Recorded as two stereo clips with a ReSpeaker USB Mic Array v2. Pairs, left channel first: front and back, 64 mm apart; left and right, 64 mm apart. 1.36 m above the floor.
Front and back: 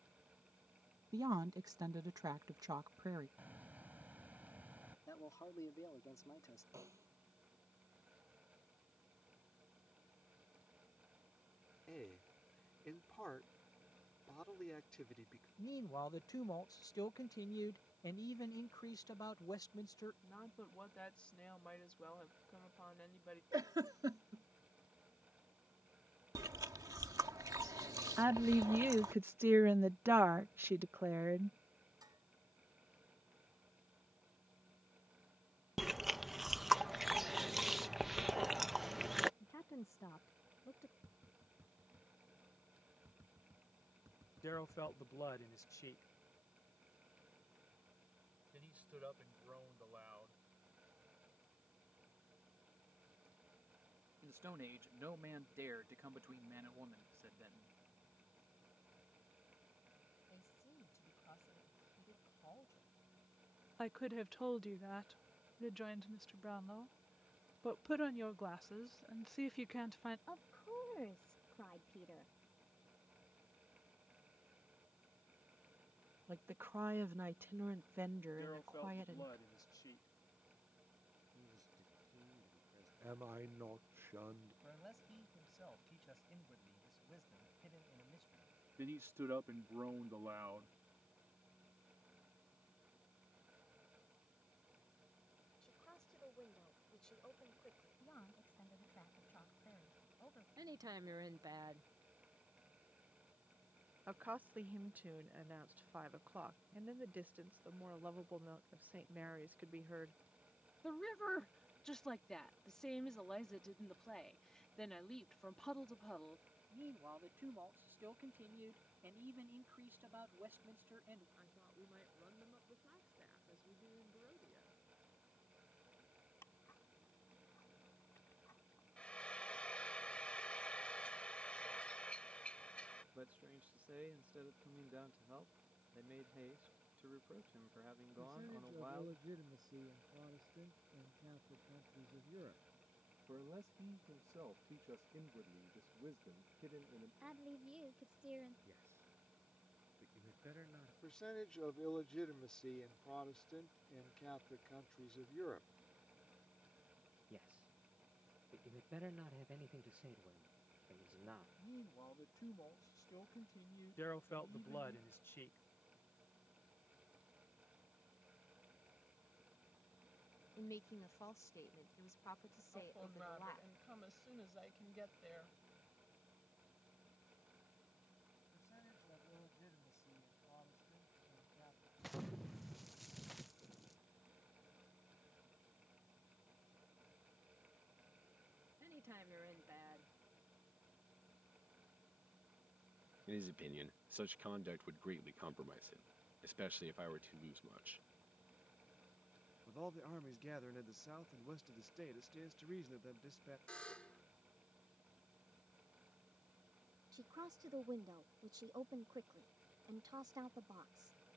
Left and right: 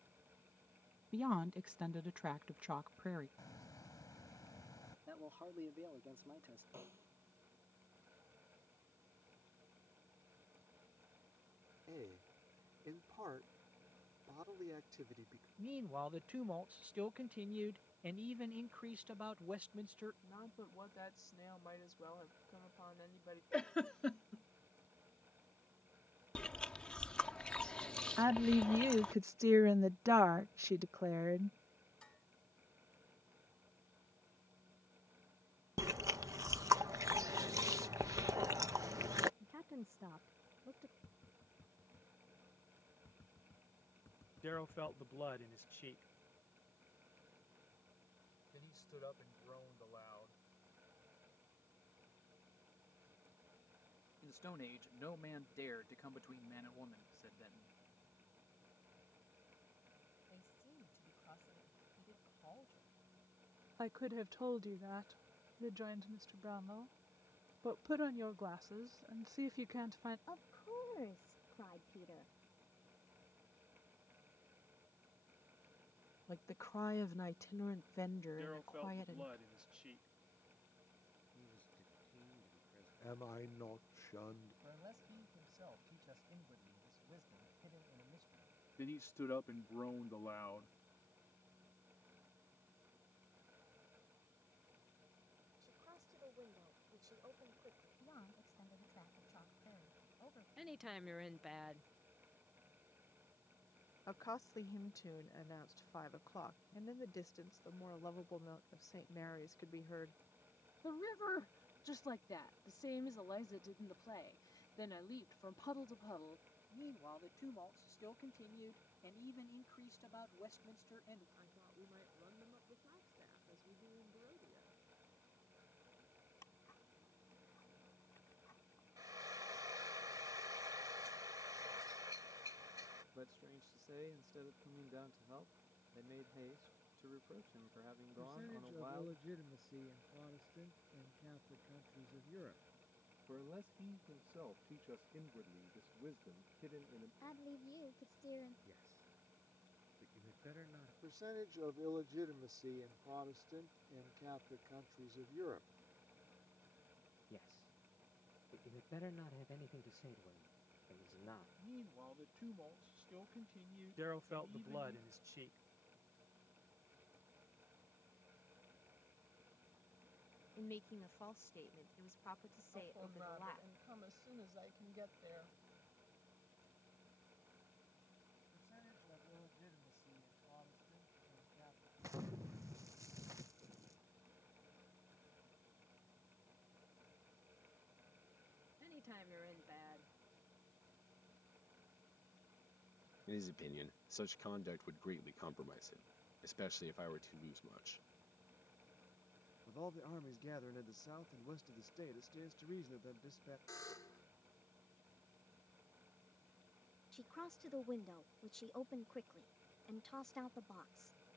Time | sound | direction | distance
1.1 | a woman speaking | 160° right | ?
3.4 | a hiss | 115° left | ?
5.1 | a man speaking | 35° right | ?
6.7 | a snare drum | 140° right | ?
11.9 | a man speaking | 80° right | ?
15.6 | a man speaking | 20° right | ?
20.2 | a woman speaking | 70° left | ?
23.5 | a giggle | 165° left | ?
26.4 | chewing | 165° left | ?
28.2 | a woman speaking | 130° right | ?
32.0 | dishes clattering | 165° left | ?
35.8 | chewing | 95° right | ?
39.4 | a woman speaking | 45° right | ?
41.0 | tapping | 135° left | ?
44.4 | a man speaking | 35° left | ?
48.5 | a man speaking | 110° left | ?
54.2 | a man speaking | 130° left | ?
60.3 | a woman speaking | 40° left | ?
63.8 | a woman speaking | 85° right | ?
70.3 | a woman speaking | 75° left | ?
76.3 | a woman speaking | 125° left | ?
78.4 | a man speaking | 15° right | ?
81.3 | a man speaking | 160° left | ?
83.0 | a man speaking | 130° left | ?
84.6 | a man speaking | 90° right | ?
88.8 | a man speaking | 130° left | ?
95.6 | a woman speaking | 80° right | ?
98.0 | a woman speaking | 65° left | ?
100.6 | a woman speaking | 175° right | ?
104.1 | a woman speaking | 115° left | ?
110.8 | a woman speaking | 80° left | ?
116.7 | a man speaking | 120° left | ?
121.4 | a woman speaking | 100° right | ?
126.4 | ticking | 50° left | ?
129.0 | frying | 75° right | ?
133.1 | a man speaking | 115° right | ?
138.2 | a man speaking | straight behind | ?
143.3 | a man speaking | 150° right | ?
147.2 | a woman speaking | 105° left | ?
148.7 | a man speaking | 130° right | ?
151.0 | a man speaking | 80° right | ?
157.3 | a man speaking | 115° left | ?
161.6 | a man speaking | 20° right | ?
164.0 | a man speaking | 55° right | ?
170.6 | a woman speaking | 40° left | ?
172.7 | a woman speaking | 90° right | ?
178.5 | a man speaking | 40° left | ?
182.0 | an explosion | 90° right | ?
188.8 | a woman speaking | 130° right | ?
193.3 | a man speaking | 115° left | ?
199.7 | a man speaking | 95° left | ?
203.7 | a buzzer | 75° left | ?
207.1 | a woman speaking | 175° left | ?